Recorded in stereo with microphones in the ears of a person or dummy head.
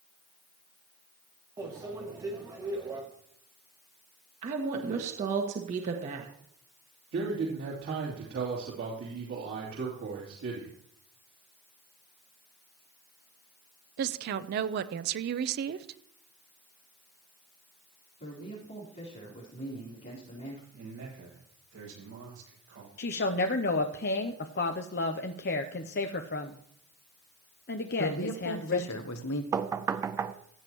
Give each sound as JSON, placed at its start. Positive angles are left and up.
{"t": 1.6, "sound": "a microwave", "side_deg": -20, "distance_m": 2.0}
{"t": 4.4, "sound": "a woman speaking", "side_deg": -45, "distance_m": 1.4}
{"t": 7.1, "sound": "a man speaking", "side_deg": -70, "distance_m": 3.0}
{"t": 14.0, "sound": "a woman speaking", "side_deg": -50, "distance_m": 0.7}
{"t": 18.2, "sound": "a man speaking", "side_deg": 40, "distance_m": 4.0}
{"t": 20.7, "sound": "a man speaking", "side_deg": -75, "distance_m": 7.5}
{"t": 23.0, "sound": "a woman speaking", "side_deg": 50, "distance_m": 0.6}
{"t": 28.0, "sound": "a man speaking", "side_deg": 70, "distance_m": 1.1}
{"t": 29.5, "sound": "knocking", "side_deg": -15, "distance_m": 0.6}